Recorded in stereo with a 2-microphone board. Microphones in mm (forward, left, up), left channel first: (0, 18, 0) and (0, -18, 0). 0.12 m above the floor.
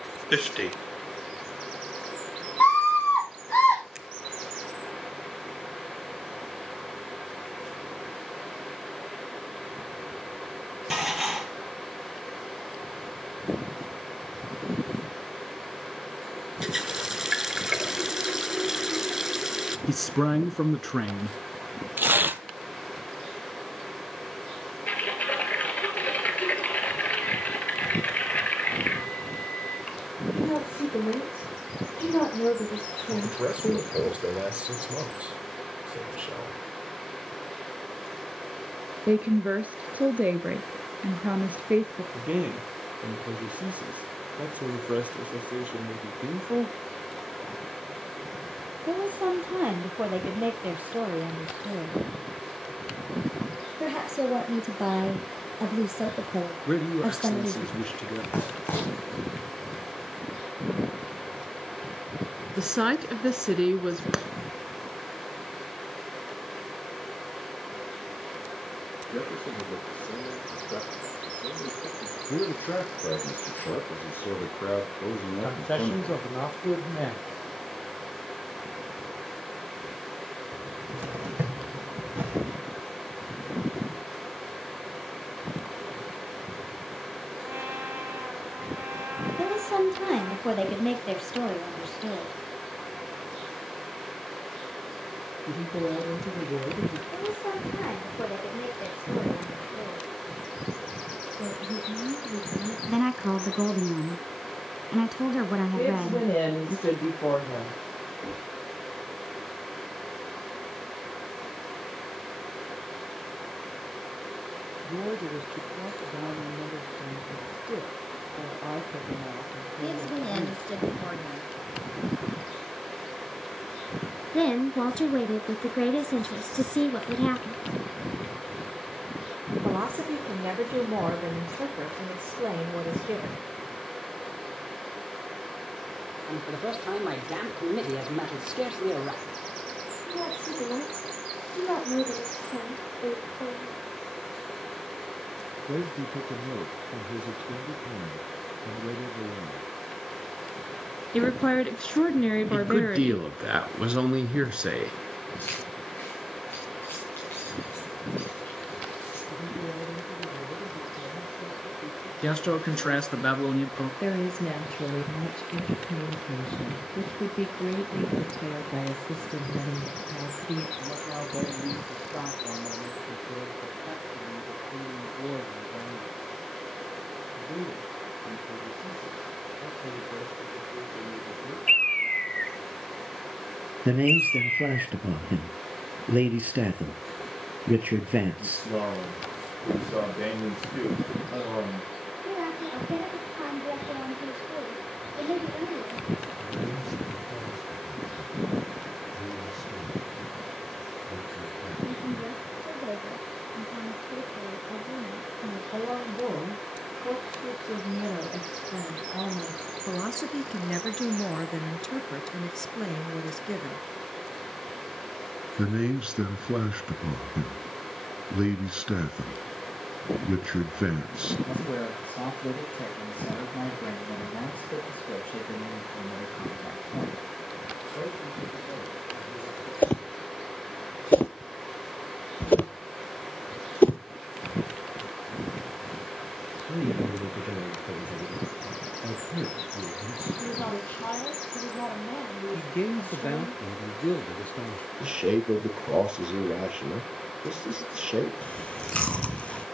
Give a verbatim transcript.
fifty. He sprang from the train. Do not see the lights. Do not know that this train... The terrestrial poles, they last six months, said Michelle. They conversed till daybreak and promised faithful... Again, when the pleasure ceases, that sort of rest or frustration may be painful. There was some time before they could make their story understood. Perhaps you'll want me to buy a blue sofa pillow. Where do your excellencies wish to go? The sight of the city was... Jefferson was at the center of the traffic. Clear the track, cried Mister Sharp as he saw the crowd closing up. Confessions of an off-good man. Some time before they could make their story understood. Did he go out into the void? It was some time before they could make their story understood. But his mind was not... Then I called the Golden One, and I told her what I had Gibbs read. Gibbs went in and stood before him. The orders to talk about another thing to stick. I took him out. Gibbs went in and stood before him. Then Walter waited with the greatest interest to see what would happen. Philosophy can never do more than interpret and explain what is given. And for the first time, my damn committee has mattered scarcely a rap. Do not see the lights. Do not know that it's time. Or, or... Thursby took a note from his extended hand and read it aloud. It required extraordinary barbarity. A good deal of that was only hearsay. Castro contrasts the Babylonian poem. There is naturally much intercommunication, which would be greatly curtailed by a system having the capacity. Look out, they need to stop for a moment because the capacity between words and language. Data, until the ceases. That's when the first interpretation may be good. The names then flashed upon him. Lady Statham, Richard Vance. He snarled. We saw Damien Stew, unarmed. I'll get it this time directly on page three. It may be earlier. You can rest for David and promise faithfully every night. Along Bull, short strips of meadow extend almost. Philosophy can never do more than interpret and explain what is given. The names then flashed upon him. Lady Statham. Richard Vance. Elsewhere, a soft little chicken centered my brain when a mouse split the switch had been in on their contact point. Straight into the boat. He was not a child, he was not a man. He gazed about in bewildered astonishment. The shape of the cross is irrational. This is the shape.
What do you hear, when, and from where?
0.3 s a man speaking: 5° left (ahead or behind), 1.5 m
2.6 s a scream: 60° left (ahead or behind), 5 m
4.0 s a finger snap: 15° right (ahead or behind), 1.0 m
10.9 s dishes clattering: 10° right (ahead or behind), 1.6 m
16.6 s a running tap: 15° right (ahead or behind), 0.9 m
19.9 s a man speaking: 5° left (ahead or behind), 1.2 m
22.0 s tearing paper: 75° right (ahead or behind), 0.8 m
24.9 s typing on a keyboard: 50° left (ahead or behind), 2 m
30.3 s a woman speaking: 80° left, 9 m
33.1 s a man speaking: 35° right (ahead or behind), 4 m
39.1 s a woman speaking: 45° right (ahead or behind), 1.5 m
42.1 s a man speaking: 45° right (ahead or behind), 3 m
48.9 s a woman speaking: 50° right (ahead or behind), 3.5 m
53.8 s a woman speaking: 15° right (ahead or behind), 3.5 m
56.7 s a man speaking: 25° left (ahead or behind), 1.1 m
58.3 s writing: 80° left, 6 m
62.6 s a woman speaking: 20° right (ahead or behind), 1.1 m
64.1 s a clap: 15° right (ahead or behind), 0.9 m
69.1 s a man speaking: 45° left (ahead or behind), 7 m
72.3 s a man speaking: 80° left, 5 m
75.4 s a man speaking: 35° left (ahead or behind), 4 m
80.5 s a cupboard door: 70° right (ahead or behind), 6 m
87.4 s a trumpet: 85° right, 7 m
89.4 s a woman speaking: 15° left (ahead or behind), 3.5 m
95.5 s a woman speaking: 10° left (ahead or behind), 3.5 m
97.1 s a woman speaking: 80° left, 8.5 m
101.4 s a woman speaking: 30° right (ahead or behind), 2.5 m
102.9 s a woman speaking: 10° right (ahead or behind), 1.2 m
105.8 s a woman speaking: 75° left (ahead or behind), 7.5 m
108.2 s knocking: 10° right (ahead or behind), 9.5 m
114.8 s a woman speaking: 35° right (ahead or behind), 3 m
119.8 s a woman speaking: 30° left (ahead or behind), 1.8 m
124.3 s a woman speaking: 25° left (ahead or behind), 1.6 m
129.6 s a woman speaking: 80° right, 7.5 m
136.3 s a man speaking: 20° right (ahead or behind), 4 m
140.1 s a woman speaking: 40° left (ahead or behind), 7.5 m
145.7 s a man speaking: 40° right (ahead or behind), 1.5 m
151.1 s a woman speaking: 25° left (ahead or behind), 1.2 m
152.5 s a man speaking: 30° right (ahead or behind), 1.7 m
155.4 s keys jangling: 80° left, 8.5 m
159.3 s a woman speaking: 60° left (ahead or behind), 5 m
162.2 s a man speaking: 25° left (ahead or behind), 1.4 m
164.0 s a woman speaking: 25° left (ahead or behind), 2.5 m
170.8 s a man speaking: 5° left (ahead or behind), 3.5 m
177.4 s a man speaking: 5° left (ahead or behind), 4 m
181.7 s a bird: 25° left (ahead or behind), 0.7 m
183.8 s a man speaking: 50° right (ahead or behind), 1.9 m
188.4 s a man speaking: centre (ahead or behind), 8 m
192.2 s a woman speaking: 55° right (ahead or behind), 6 m
196.4 s a man speaking: centre (ahead or behind), 5 m
201.8 s a woman speaking: 45° right (ahead or behind), 3.5 m
205.7 s a woman speaking: 10° right (ahead or behind), 7.5 m
209.9 s a woman speaking: 15° left (ahead or behind), 1.5 m
215.6 s a man speaking: 25° right (ahead or behind), 1.4 m
221.4 s a man speaking: 60° left (ahead or behind), 7 m
227.9 s a man speaking: 80° left, 9.5 m
229.8 s a whoosh: 60° left (ahead or behind), 0.7 m
236.7 s a man speaking: 40° right (ahead or behind), 2.5 m
240.4 s a woman speaking: 70° left (ahead or behind), 3.5 m
242.5 s a man speaking: 50° left (ahead or behind), 1.8 m
245.0 s a man speaking: 25° right (ahead or behind), 3 m
248.4 s chewing: 40° left (ahead or behind), 1.7 m